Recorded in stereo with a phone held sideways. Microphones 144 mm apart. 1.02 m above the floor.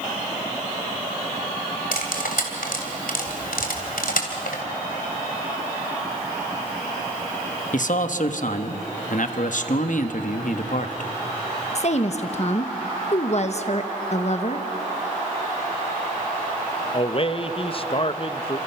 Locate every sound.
1.9 s cutlery clinking: 80° left, 3 m
7.7 s a man speaking: 65° left (ahead or behind), 1.3 m
11.8 s a woman speaking: 50° left (ahead or behind), 1.3 m
16.9 s a man speaking: 40° left (ahead or behind), 0.8 m